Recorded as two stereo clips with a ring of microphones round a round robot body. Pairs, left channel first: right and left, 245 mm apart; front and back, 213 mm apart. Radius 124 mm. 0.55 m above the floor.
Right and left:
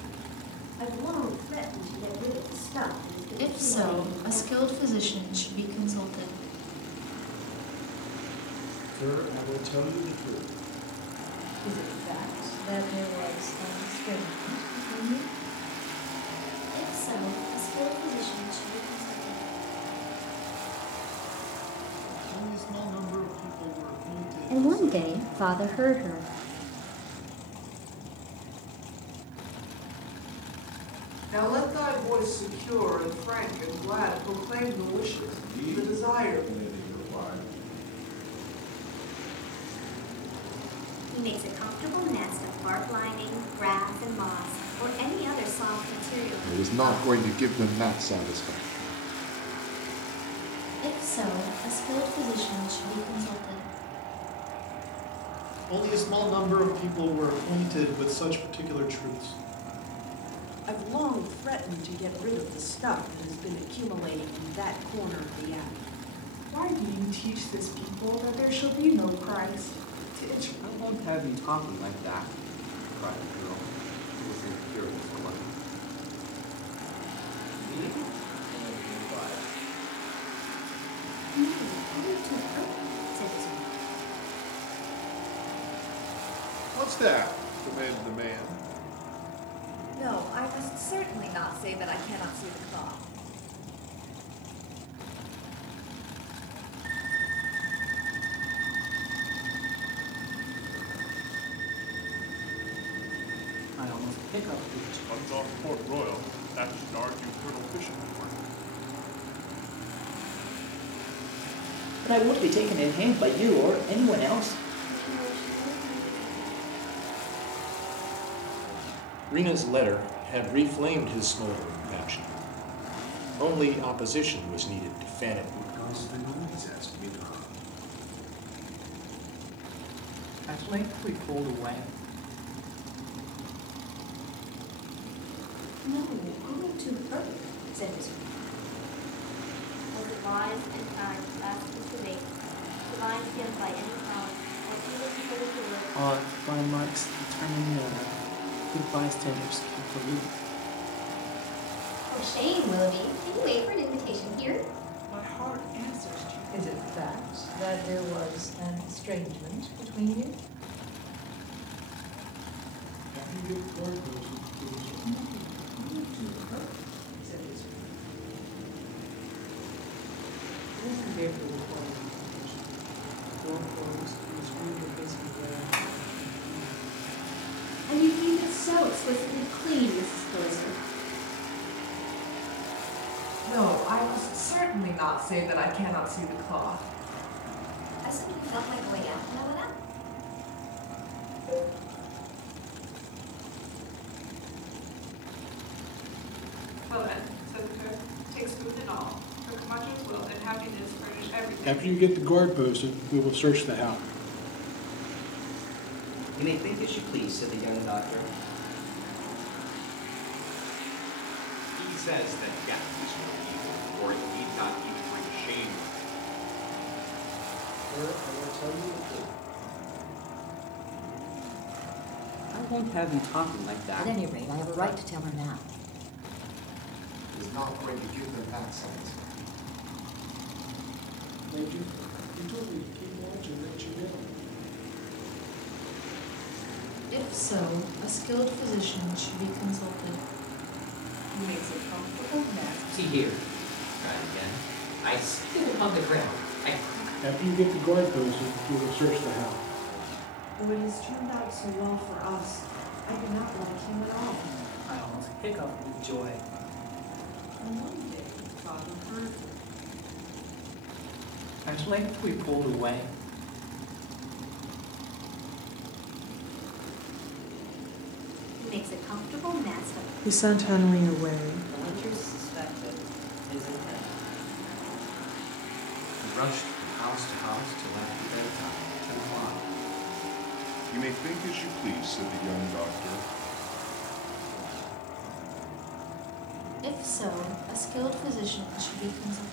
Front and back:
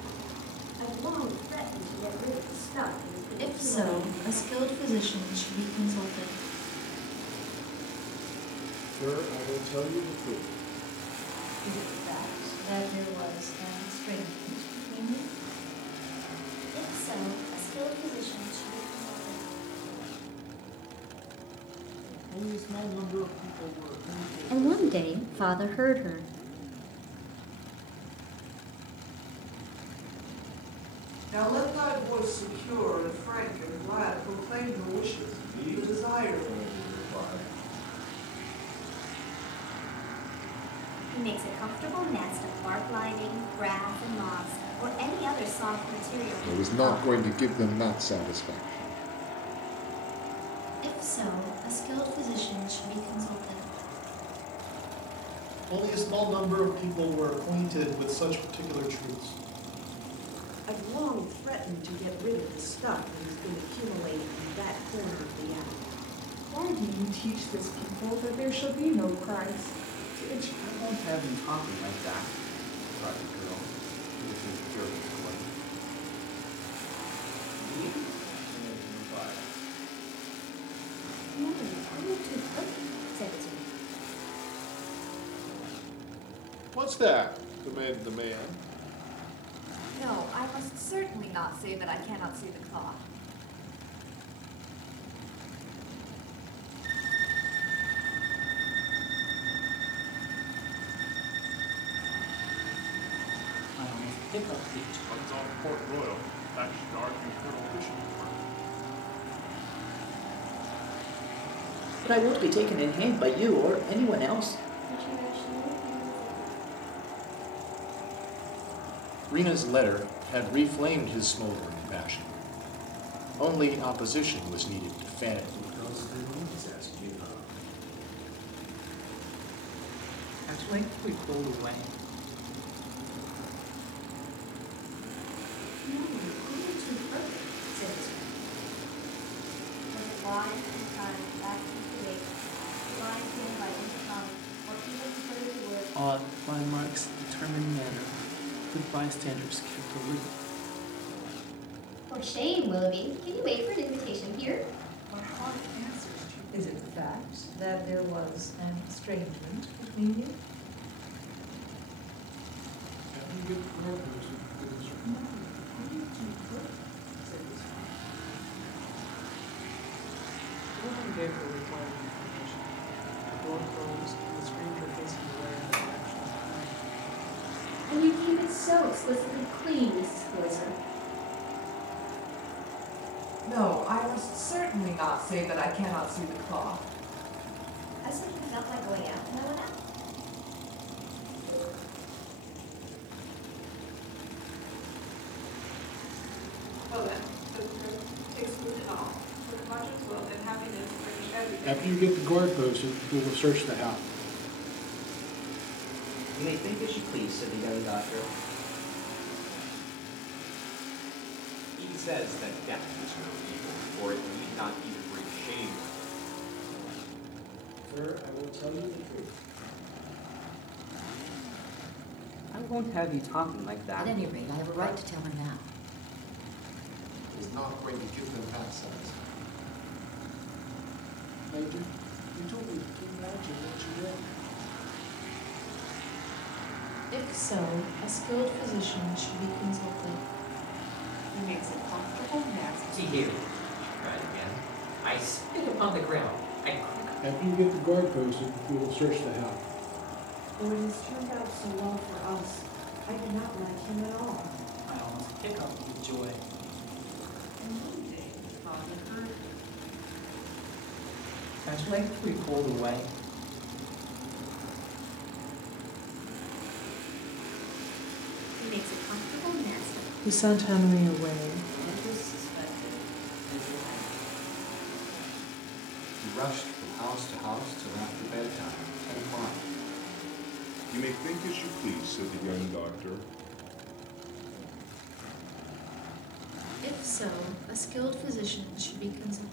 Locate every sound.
0.8 s a woman speaking: 160° right, 4.5 m
3.4 s a woman speaking: 85° right, 1.6 m
8.9 s a man speaking: 80° right, 2.5 m
11.6 s a woman speaking: 150° right, 2.5 m
16.7 s a woman speaking: 105° right, 3 m
22.3 s a man speaking: 80° right, 2.5 m
24.5 s a woman speaking: 155° left, 0.6 m
31.3 s a woman speaking: 125° right, 4.5 m
35.4 s a man speaking: 160° right, 3.5 m
41.1 s a woman speaking: 90° right, 1.7 m
46.4 s a man speaking: 25° left, 0.8 m
50.8 s a woman speaking: 160° right, 3 m
55.7 s a man speaking: 140° right, 1.9 m
60.7 s a woman speaking: 130° right, 1.4 m
66.5 s a woman speaking: 100° right, 2.5 m
70.6 s a man speaking: 130° right, 1.2 m
77.6 s a man speaking: 150° right, 3 m
81.3 s a woman speaking: 70° right, 1.8 m
86.8 s a man speaking: 125° left, 0.8 m
90.0 s a woman speaking: 145° right, 1.3 m
96.8 s a violin: 150° left, 1.3 m
103.8 s a man speaking: 35° left, 1.1 m
105.1 s a man speaking: 125° right, 0.8 m
112.0 s a man speaking: 130° left, 1.0 m
114.9 s a woman speaking: 135° right, 3.5 m
119.3 s a man speaking: 50° left, 0.7 m
125.5 s a man speaking: 125° right, 1.2 m
130.5 s a woman speaking: 170° left, 1.2 m
135.8 s a woman speaking: 160° right, 3.5 m
139.9 s a woman speaking: 95° right, 4 m
145.9 s a woman speaking: 145° right, 0.7 m
152.1 s a woman speaking: 90° right, 3 m
155.1 s a woman speaking: 155° right, 2.5 m
156.5 s a woman speaking: 175° left, 2.5 m
163.1 s a man speaking: 145° left, 1.4 m
165.0 s a woman speaking: 150° right, 3 m
170.8 s a woman speaking: 90° left, 1.1 m
175.7 s tapping: 145° right, 1.8 m
177.9 s a woman speaking: 140° right, 1.1 m
183.5 s a woman speaking: 90° right, 2.5 m
188.0 s a woman speaking: 125° right, 2.5 m
191.5 s a cowbell: 155° left, 1.7 m
196.9 s a woman speaking: 105° right, 3.5 m
201.7 s a man speaking: 110° right, 0.7 m
206.4 s a man speaking: 105° right, 1.6 m
211.8 s a man speaking: 105° right, 1.7 m
217.9 s a man speaking: straight behind, 2.0 m
222.5 s a man speaking: 60° right, 0.6 m
224.0 s a woman speaking: 160° right, 1.1 m
227.2 s a man speaking: 170° right, 3 m
231.5 s a man speaking: 115° left, 1.1 m
237.1 s a woman speaking: 115° right, 2.5 m
241.3 s a woman speaking: 60° left, 1.2 m
242.9 s a man speaking: 140° right, 4.5 m
247.2 s a man speaking: 170° right, 1.1 m
250.6 s a woman speaking: 120° right, 1.1 m
254.9 s a man speaking: 175° right, 2.5 m
257.6 s a woman speaking: 160° left, 1.9 m
261.7 s a woman speaking: 130° right, 1.4 m
268.6 s a woman speaking: straight behind, 1.5 m
270.2 s a woman speaking: 35° right, 0.6 m
271.7 s a man speaking: 175° left, 2.5 m
276.2 s a man speaking: 90° right, 1.7 m
280.9 s a man speaking: straight ahead, 0.9 m
286.8 s a woman speaking: 160° left, 1.4 m